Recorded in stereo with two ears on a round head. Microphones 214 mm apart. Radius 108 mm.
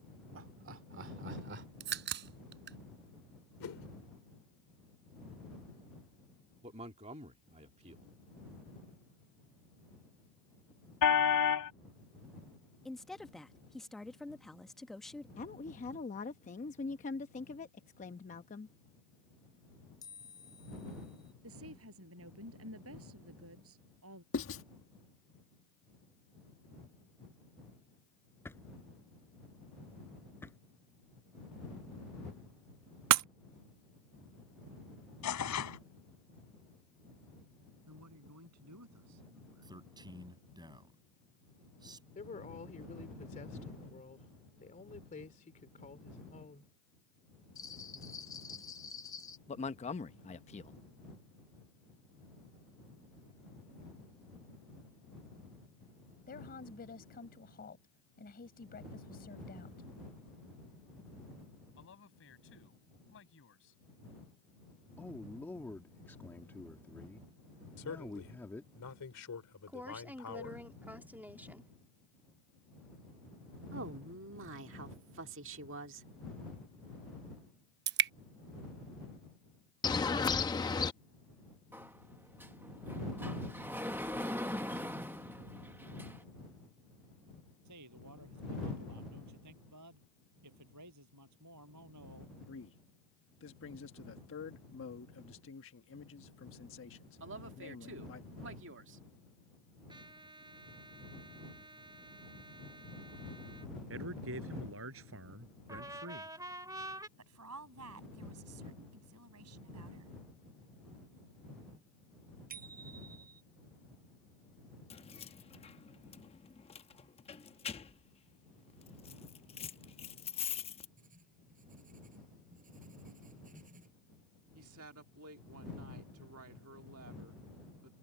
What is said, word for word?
But Montgomery, I appeal. Instead of that, he started from the palace to go shooting. Haven't we had a lot of things when you come to think of it? Exclaimed Malcolm. The safe hasn't been opened, and the best of the goods, all... And what are you going to do with us? Thirteen down. They were all he really possessed in the world, the only place he could call his own. But Montgomery, I appeal. Their Hans bid us come to a halt, and a hasty breakfast was served out. A love affair, too, like yours. Oh, Lord, exclaimed two or three. Certainly, now we have it. Nothing short of a coarse divine and power. Glittering procrastination. Oh my, how fussy she was. Say, the water has come up, don't you think, Bud? If it raises much more, oh no. Agreed. This brings us to the third mode of distinguishing images from sensations. A love affair, namely, too, like, like yours. Edward gave him a large farm, rent-free. But for all that, there was a certain exhilaration about her. He sat up late one night to write her a letter.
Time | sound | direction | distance
0.3 | laughter | 65° right (ahead or behind) | ?
1.8 | a crack | 45° right (ahead or behind) | ?
3.6 | a whoosh | 70° left (ahead or behind) | ?
6.6 | a man speaking | 25° right (ahead or behind) | ?
11.0 | a car horn | 80° left | ?
12.8 | a woman speaking | centre (ahead or behind) | ?
15.4 | a woman speaking | 30° left (ahead or behind) | ?
20.0 | a chime | 15° left (ahead or behind) | ?
21.4 | a woman speaking | 65° right (ahead or behind) | ?
24.3 | writing | 60° left (ahead or behind) | ?
28.4 | a drawer | 10° left (ahead or behind) | ?
33.1 | breaking glass | 70° right (ahead or behind) | ?
35.2 | tearing paper | 85° left | ?
37.9 | a man speaking | 85° right | ?
39.6 | a man speaking | 15° right (ahead or behind) | ?
42.1 | a woman speaking | 35° left (ahead or behind) | ?
47.5 | a bell | 15° left (ahead or behind) | ?
49.5 | a man speaking | 30° left (ahead or behind) | ?
56.3 | a woman speaking | 40° left (ahead or behind) | ?
61.8 | a man speaking | 60° left (ahead or behind) | ?
65.0 | a man speaking | 10° left (ahead or behind) | ?
67.8 | a man speaking | 70° left (ahead or behind) | ?
69.7 | a woman speaking | 10° right (ahead or behind) | ?
73.7 | a woman speaking | 55° right (ahead or behind) | ?
77.9 | dripping | 45° right (ahead or behind) | ?
79.8 | a bird | 15° left (ahead or behind) | ?
81.7 | a sliding door | 10° right (ahead or behind) | ?
87.7 | a man speaking | 85° right | ?
92.5 | a man speaking | 55° left (ahead or behind) | ?
97.2 | a man speaking | 55° right (ahead or behind) | ?
99.9 | a trumpet | 20° right (ahead or behind) | ?
103.9 | a man speaking | 65° right (ahead or behind) | ?
105.7 | a trumpet | 15° right (ahead or behind) | ?
107.2 | a woman speaking | 80° right | ?
112.5 | a bicycle bell | 40° right (ahead or behind) | ?
114.9 | keys jangling | 25° left (ahead or behind) | ?
121.0 | writing | 35° right (ahead or behind) | ?
124.5 | a woman speaking | 65° right (ahead or behind) | ?